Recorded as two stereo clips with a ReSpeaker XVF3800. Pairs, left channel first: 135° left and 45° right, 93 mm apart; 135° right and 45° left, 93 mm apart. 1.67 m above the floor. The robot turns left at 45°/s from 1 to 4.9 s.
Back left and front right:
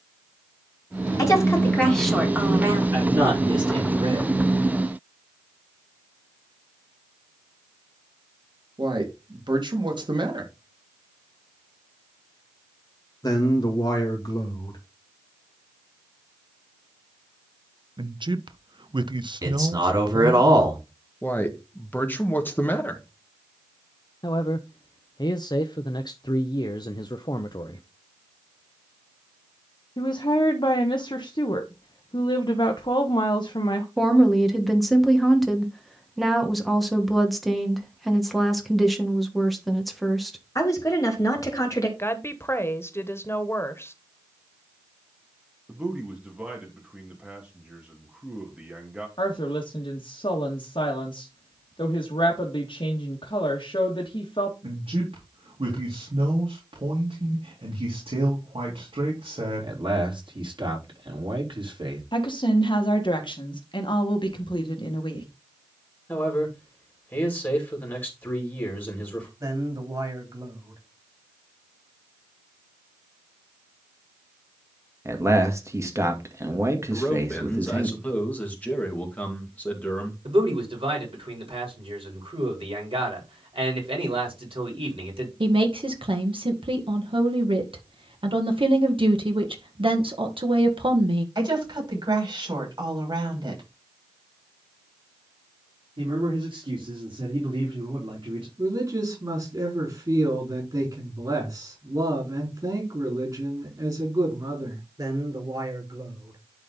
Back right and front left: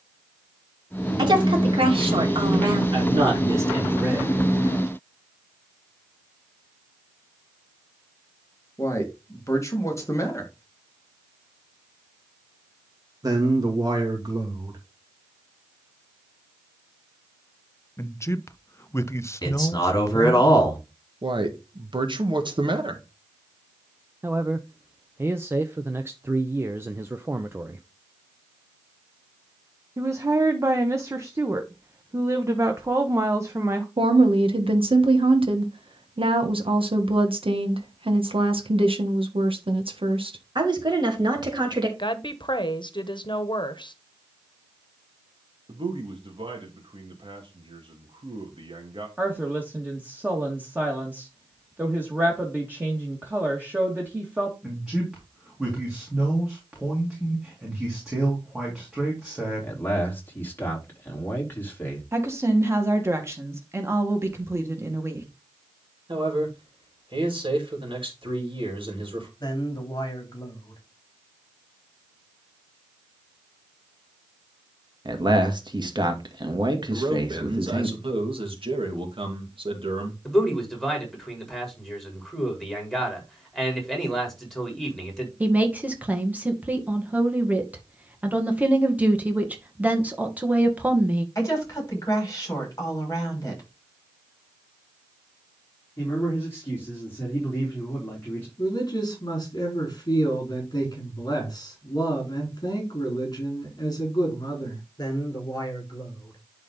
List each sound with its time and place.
1.2 s a woman speaking: 85° left, 3 m; by 2.8 s 15° left, 3 m
2.9 s a man speaking: 20° left, 4.5 m; by 4.3 s 45° right, 4.5 m
8.8 s a man speaking: 80° right, 2 m
13.2 s a man speaking: 90° left, 2.5 m
18.0 s a man speaking: 75° right, 0.7 m
19.4 s a man speaking: 90° right, 4.5 m
21.2 s a man speaking: 65° left, 1.4 m
24.2 s a man speaking: 105° left, 0.6 m
30.0 s a woman speaking: 100° left, 1.0 m
34.0 s a woman speaking: 45° left, 1.4 m
40.5 s a woman speaking: 80° left, 3 m
42.0 s a woman speaking: 165° right, 1.1 m
45.7 s a man speaking: 35° left, 1.8 m
49.2 s a woman speaking: 115° left, 1.8 m
54.6 s a man speaking: 40° right, 3 m
59.6 s a man speaking: 70° right, 4 m
62.1 s a woman speaking: 105° left, 2.0 m
66.1 s a man speaking: 65° left, 3.5 m
69.4 s a man speaking: 90° right, 3.5 m
75.0 s a man speaking: 10° left, 2.0 m
76.9 s a man speaking: 60° left, 2.5 m
80.2 s a man speaking: 50° right, 4.5 m
85.4 s a woman speaking: 30° right, 2 m
91.3 s a woman speaking: 80° right, 6.5 m
96.0 s a man speaking: 70° right, 4 m
98.6 s a man speaking: 90° right, 4.5 m
105.0 s a man speaking: 90° right, 5 m